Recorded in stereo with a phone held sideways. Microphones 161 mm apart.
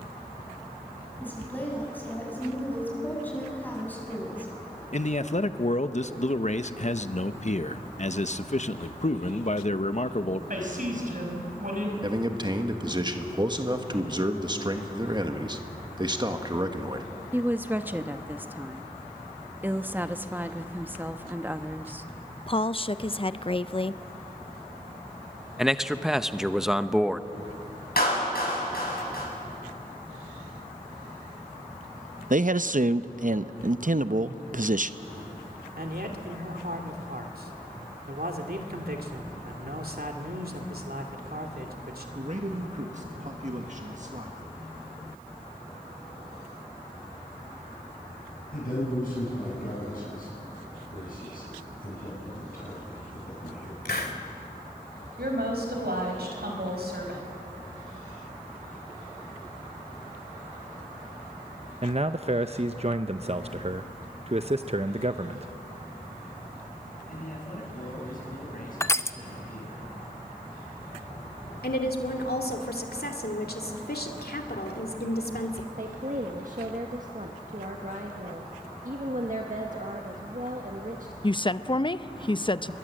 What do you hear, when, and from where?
1.2 s a woman speaking: 10° left (ahead or behind), 6.5 m
4.9 s a man speaking: 45° left (ahead or behind), 0.8 m
10.5 s a woman speaking: 55° right (ahead or behind), 5 m
12.0 s a man speaking: 30° right (ahead or behind), 1.5 m
17.3 s a woman speaking: 15° right (ahead or behind), 0.9 m
22.5 s a woman speaking: 35° left (ahead or behind), 0.5 m
25.6 s a man speaking: 5° right (ahead or behind), 0.7 m
28.0 s a clap: 70° left (ahead or behind), 7.5 m
32.3 s a man speaking: 55° right (ahead or behind), 0.6 m
35.8 s a man speaking: 75° right (ahead or behind), 2.5 m
42.1 s a man speaking: 50° right (ahead or behind), 1.5 m
48.5 s a man speaking: 60° left (ahead or behind), 7.5 m
53.9 s a hiss: 85° left, 2 m
55.2 s a woman speaking: 80° right, 5 m
61.8 s a man speaking: 40° right (ahead or behind), 0.6 m
67.1 s a man speaking: 60° left (ahead or behind), 5.5 m
68.8 s crushing: 15° left (ahead or behind), 0.6 m
71.6 s a woman speaking: 75° left (ahead or behind), 2.5 m
75.8 s a woman speaking: 55° right (ahead or behind), 1.5 m
81.2 s a woman speaking: 30° left (ahead or behind), 0.6 m